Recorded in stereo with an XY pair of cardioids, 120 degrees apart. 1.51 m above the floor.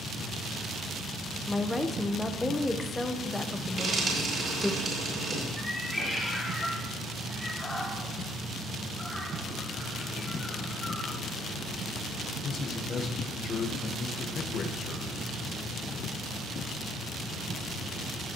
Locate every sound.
1.5 s a woman speaking: 15° left, 1.0 m
3.8 s frying: 40° right, 4.5 m
5.6 s a cat meowing: 15° left, 2.5 m
12.4 s a man speaking: 50° left, 1.1 m